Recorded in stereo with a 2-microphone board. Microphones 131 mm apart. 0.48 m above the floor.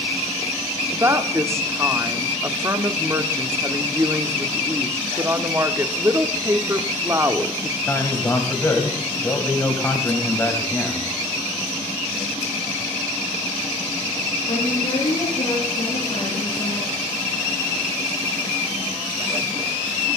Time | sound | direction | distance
0.9 | a woman speaking | 20° right (ahead or behind) | 1.2 m
7.9 | a man speaking | 20° left (ahead or behind) | 3.5 m
14.5 | a woman speaking | 45° left (ahead or behind) | 6 m